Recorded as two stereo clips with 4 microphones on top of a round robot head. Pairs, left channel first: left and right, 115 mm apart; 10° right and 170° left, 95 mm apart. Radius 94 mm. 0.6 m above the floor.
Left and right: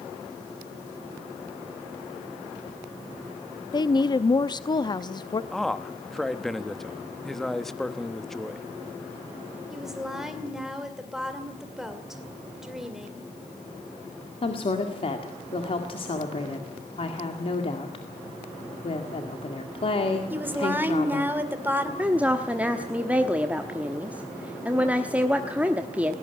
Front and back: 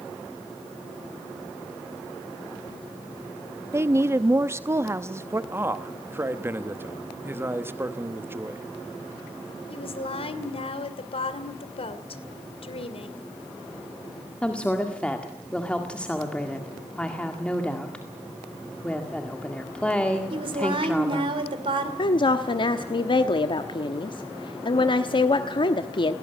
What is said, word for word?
They needed more schoolhouses for... Ah, cried Benedetto, his eyes sparkling with joy. He was lying now at the bottom of the boat, dreaming. Some sort of fete will help to celebrate it, I have no doubt. With an open-air play, he was lying drama. Now at the bottom. Friends often ask me vaguely about peonies, and when I say what kind of peony,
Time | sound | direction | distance
3.7 | a woman speaking | 120° left | 0.7 m
5.5 | a man speaking | 175° left | 1.1 m
9.7 | a woman speaking | 5° right | 2 m
14.4 | a woman speaking | 65° left | 2 m
20.3 | a woman speaking | 160° right | 3 m
22.0 | a woman speaking | 15° right | 1.0 m